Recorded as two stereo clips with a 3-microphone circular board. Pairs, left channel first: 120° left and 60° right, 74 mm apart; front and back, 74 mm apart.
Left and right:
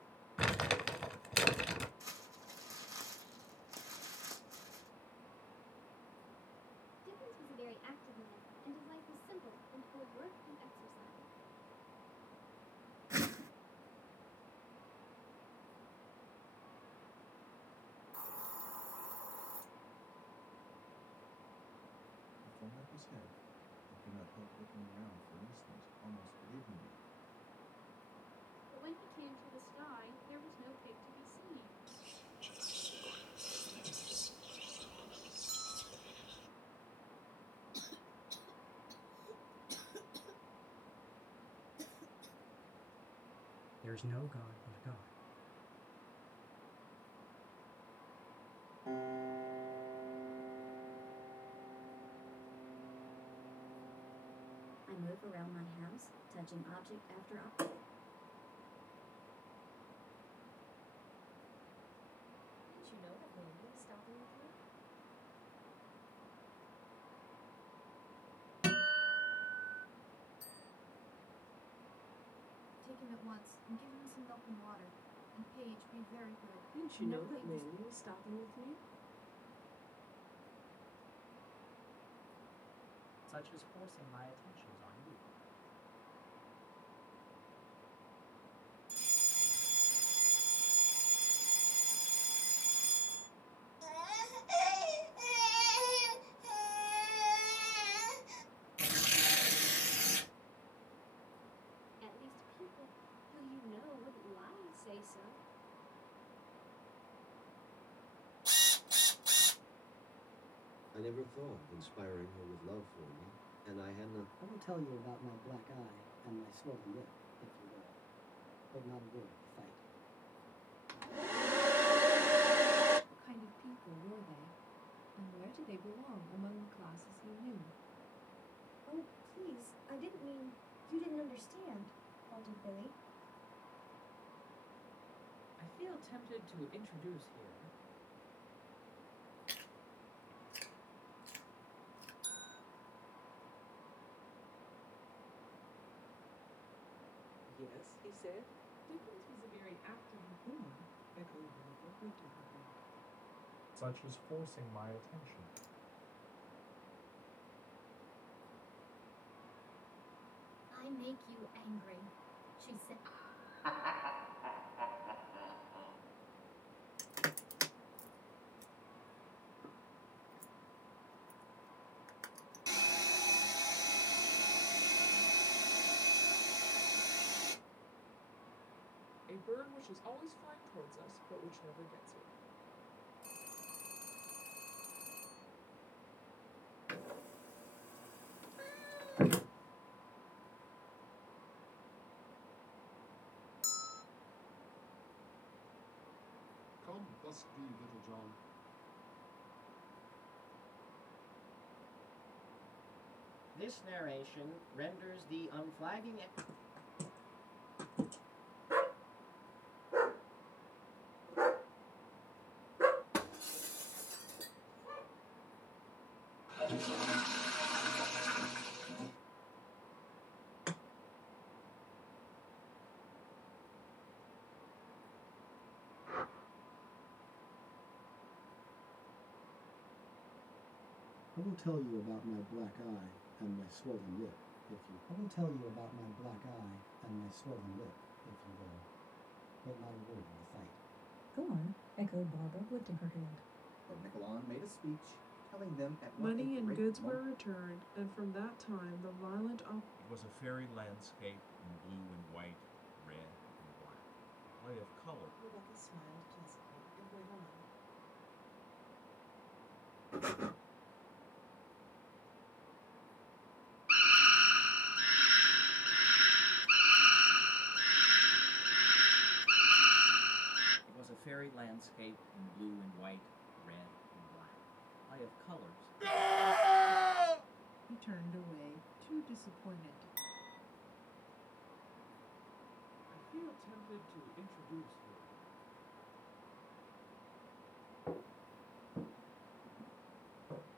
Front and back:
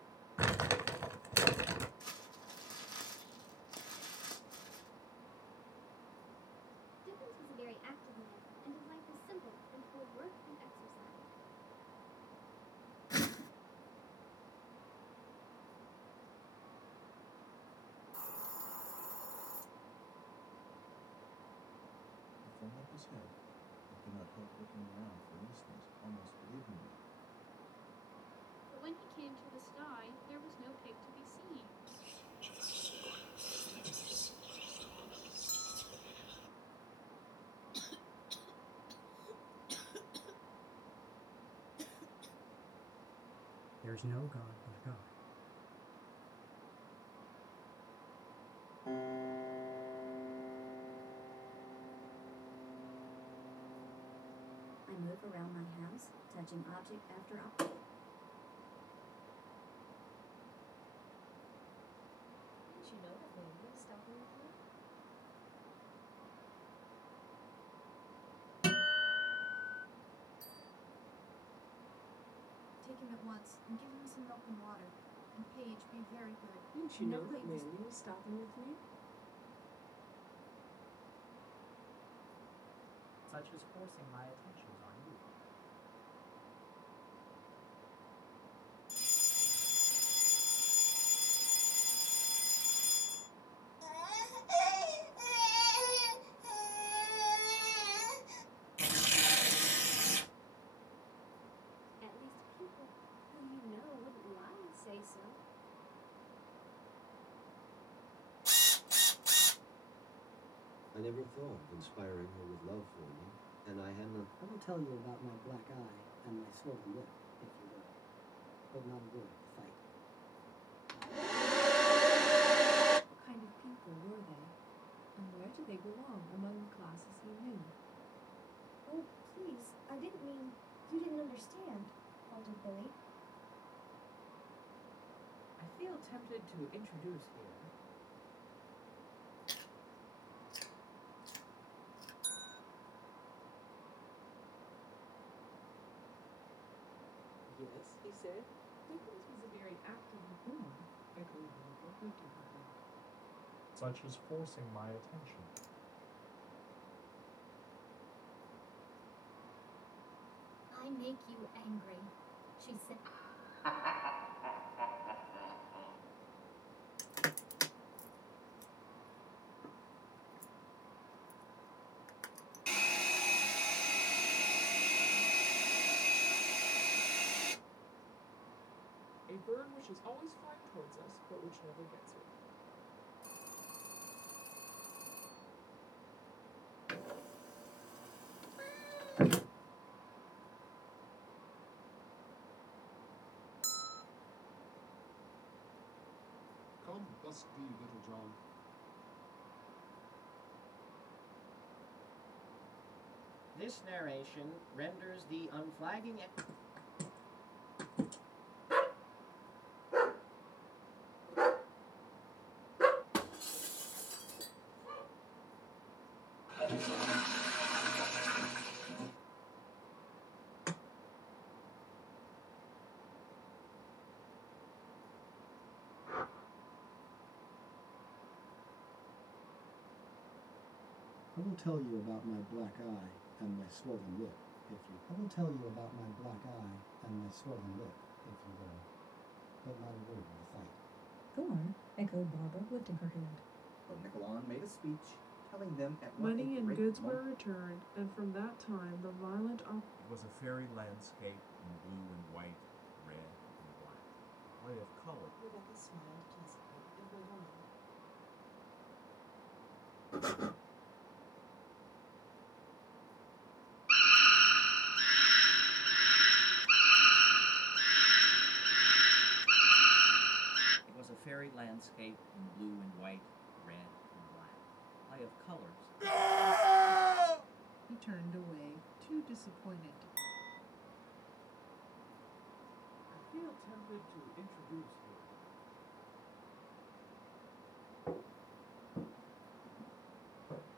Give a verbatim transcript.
was a very active man, and his life was simple and full of work and exercise. The phone up his head. He could not help looking around for an instant, almost believing me. But when he came to the sty, there was no pig to be seen. There's no God but God. I move around my house, touching object after object. Didn't you know that William was stopping with you? Take him at once and give him some milk and water. And Paige, be very good. Didn't you know that Manny was stopping with me? Such as forcing my attentions on you. At least people who you know wouldn't lie and say so. I never thought of inspiring her with love for me, and I had not... I will tell you about my black eye and my swollen lip, if you will, but not a word of the fight. What kind of people were they, and where did they belong among the classes you knew? Oh, please, I didn't mean... You didn't understand, faltered Billy. I feel tempted to introduce here Yes, he said. Dickens was a very active woman, echoed Wilbur with difficulty. Such as forcing my attention. I make you angry, she said. A bird which is always flying towards us, but which never gets here. Come, busk thee, Little John. This narration renders the unflagging... I will tell you about my black eye and my swollen lip, if you... I will tell you about my black eye and my swollen lip, if you will, but not a word of the fight. Go on, echoed Barbara, lifting her hand. Lord Miquelon made a speech, telling them at what money and goods were returned, and from that time the violent... Op it was a fairy landscape in blue and white, red and black. Play of color. Rebecca smiled pleasantly and went on. Fairy landscape in blue and white, red and black. Play of colors. He turned away, too disappointed. I feel tempted to introduce you.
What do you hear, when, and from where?
0.4 s crumpling: 155° right, 1.2 m
2.0 s crumpling: 15° right, 1.3 m
7.0 s a woman speaking: 60° left, 1.4 m
13.1 s a whoosh: 20° right, 0.6 m
18.1 s a hiss: 5° left, 2.5 m
22.4 s a man speaking: 5° left, 2.5 m
28.7 s a woman speaking: 90° right, 1.5 m
31.9 s whispering: 135° right, 1.1 m
35.5 s a bell: straight ahead, 1.1 m
37.7 s a cough: 80° right, 1.6 m
43.8 s a man speaking: 170° right, 1.5 m
48.9 s a piano: 25° right, 0.9 m
54.9 s a woman speaking: 10° left, 1.9 m
57.6 s a thud: 75° right, 0.7 m
62.7 s a woman speaking: 10° right, 1.9 m
68.6 s a guitar: 15° left, 3 m
70.4 s a bell: 10° left, 2.5 m
72.8 s a woman speaking: 110° right, 1.8 m
76.7 s a woman speaking: 10° right, 1.9 m
83.3 s a man speaking: 160° right, 1.1 m
88.9 s a fire alarm: 85° right, 2 m
93.8 s a baby crying: 20° left, 1.8 m
98.8 s tearing paper: 50° left, 1.5 m
102.0 s a woman speaking: 20° left, 1.5 m
108.5 s a drill: 50° right, 1.6 m
110.9 s a man speaking: 15° left, 2.5 m
114.4 s a man speaking: 25° right, 1.2 m
120.9 s a hair dryer: 75° right, 0.8 m
123.1 s a woman speaking: 25° right, 1.6 m
128.9 s a woman speaking: 20° left, 2.5 m
135.6 s a man speaking: 20° left, 2 m
139.5 s chewing: 5° left, 0.8 m
142.2 s a bell: 50° right, 1.6 m
147.5 s a woman speaking: 25° left, 2.5 m
148.9 s a woman speaking: 15° left, 2.5 m
150.4 s a woman speaking: 135° right, 1.0 m
153.8 s a man speaking: 10° right, 2 m
155.6 s a finger snap: 110° right, 1.5 m
160.7 s a woman speaking: 5° left, 2.5 m
163.1 s laughter: 30° right, 1.7 m
167.0 s crushing: 25° right, 0.8 m
172.7 s a hair dryer: 75° right, 1.5 m
179.3 s a woman speaking: 35° left, 1.9 m
183.2 s a phone ringing: 10° left, 2.5 m
186.9 s a door slam: 105° right, 1.2 m
188.5 s a cat meowing: 15° left, 2.5 m
193.6 s a bell: 50° right, 0.7 m
196.8 s a man speaking: 115° right, 1.2 m
203.6 s a man speaking: 70° left, 1.6 m
206.4 s a thud: straight ahead, 2.0 m
208.7 s a dog barking: 85° right, 0.7 m
213.1 s breaking glass: 60° left, 1.8 m
216.5 s a toilet flushing: 55° left, 1.1 m
220.7 s chopping: 10° left, 2 m
226.1 s a whoosh: 25° left, 2.5 m
231.4 s a man speaking: 60° left, 2.0 m
235.1 s a man speaking: 15° left, 3 m
241.3 s a woman speaking: 30° right, 1.8 m
243.9 s a man speaking: 45° right, 1.2 m
246.2 s a woman speaking: 140° right, 1.1 m
250.0 s a man speaking: 160° right, 1.3 m
255.4 s a woman speaking: 15° left, 3 m
260.1 s breathing: straight ahead, 1.2 m
263.9 s a scream: 50° right, 1.1 m
270.9 s a man speaking: 60° left, 1.6 m
276.0 s a scream: 145° right, 1.4 m
277.9 s a woman speaking: 105° left, 1.1 m
280.2 s a clink: 130° right, 1.1 m
283.1 s a man speaking: 20° left, 1.2 m
288.1 s footsteps: 55° left, 0.6 m; by 290.7 s 5° right, 1.8 m